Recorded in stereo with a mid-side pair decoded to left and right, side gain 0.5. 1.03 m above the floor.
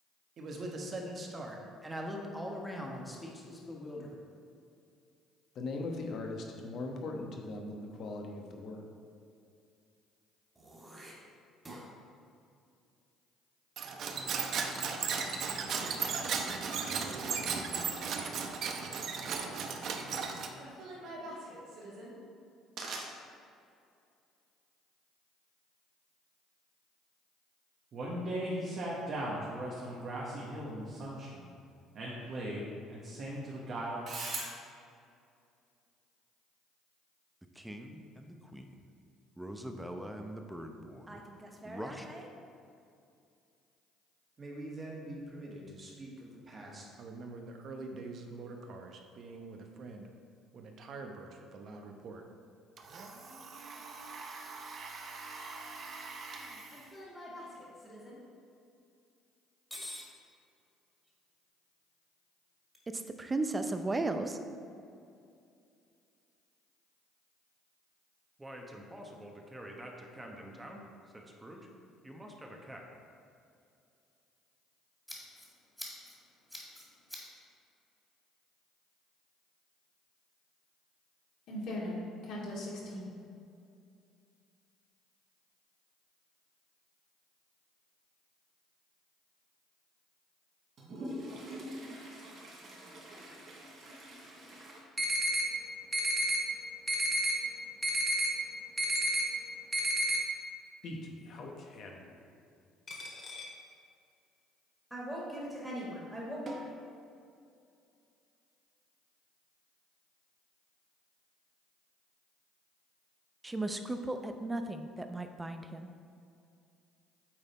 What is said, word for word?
It was with a sudden start, and I looked all around in speechless bewilderment. The name of the artist is more important to them than the quality of the work. One day he sat down to rest on a grassy hill in the sunshine, and played and sang to the god. The king and the queen, Rosabella and the bird-born, I think that's fair enough, eh? May we then be permitted to speak of the past? I remember the early days of motor cars, being with a friend when a tire burst with a loud report. It's the Princess of Wales. Why, it's impossible to carry that to Camden Town, said Scrooge. You must have a cab. Inferno, Canto sixteen. Beat me, how can you? I won't give it to anyone. I won't. She must scruple at nothing that might bind him.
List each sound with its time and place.
0.4 s a man speaking: 55° right, 1.3 m; by 4.2 s 20° left, 1.8 m
5.5 s a man speaking: 55° left, 1.1 m
10.6 s throat clearing: 25° right, 2 m
13.8 s cutlery clinking: 60° right, 0.7 m
20.6 s a woman speaking: 70° right, 2.5 m
22.8 s crushing: 65° right, 1.0 m
27.9 s a man speaking: 55° right, 1.2 m
34.1 s a camera shutter: 50° right, 2.5 m
37.4 s a man speaking: 5° right, 0.7 m
41.1 s a woman speaking: 20° right, 1.0 m
44.4 s a man speaking: 35° right, 1.8 m
47.0 s a man speaking: 55° right, 0.9 m
52.8 s a blender: 50° right, 0.8 m
56.7 s a woman speaking: 10° left, 1.8 m
59.7 s cutlery clinking: straight ahead, 2.0 m
62.9 s a woman speaking: 25° right, 0.5 m
68.4 s a man speaking: 20° right, 1.0 m
75.1 s scissors: 5° left, 2 m
81.5 s a woman speaking: 65° left, 2.5 m
90.8 s a toilet flushing: 55° right, 2 m
95.0 s an alarm: 30° right, 1.7 m
100.8 s a man speaking: 55° left, 1.1 m
102.9 s a dropped coin: 35° left, 1.5 m
104.9 s a woman speaking: 5° right, 2 m
106.5 s a snare drum: 50° right, 1.3 m
113.4 s a woman speaking: 20° right, 0.6 m